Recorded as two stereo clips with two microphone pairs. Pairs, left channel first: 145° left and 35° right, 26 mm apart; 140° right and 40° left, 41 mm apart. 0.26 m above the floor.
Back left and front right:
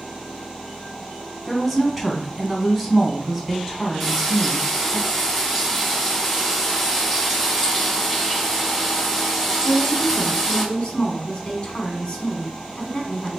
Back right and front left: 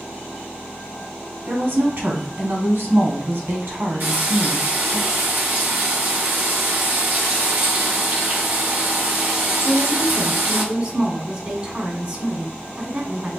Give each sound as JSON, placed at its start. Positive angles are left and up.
{"t": 1.5, "sound": "a woman speaking", "azimuth_deg": 55, "distance_m": 2.5}
{"t": 4.0, "sound": "frying", "azimuth_deg": 60, "distance_m": 3.0}
{"t": 9.6, "sound": "a woman speaking", "azimuth_deg": 100, "distance_m": 2.5}